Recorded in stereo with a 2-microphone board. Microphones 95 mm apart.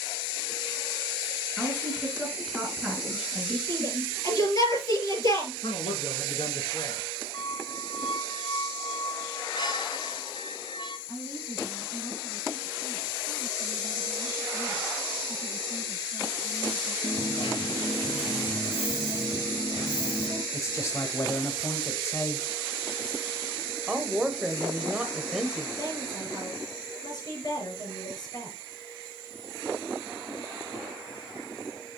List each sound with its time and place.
1.6 s a woman speaking: centre (ahead or behind), 4 m
3.7 s a shout: 40° left (ahead or behind), 4.5 m
5.6 s a man speaking: 70° left (ahead or behind), 3 m
7.3 s a squeak: 55° left (ahead or behind), 0.6 m
11.1 s a woman speaking: 35° left (ahead or behind), 5 m
17.0 s a dropped coin: 65° left (ahead or behind), 1.4 m
20.5 s a man speaking: 35° left (ahead or behind), 1.1 m
23.9 s a woman speaking: 5° right (ahead or behind), 1.1 m
25.8 s a woman speaking: 45° left (ahead or behind), 4 m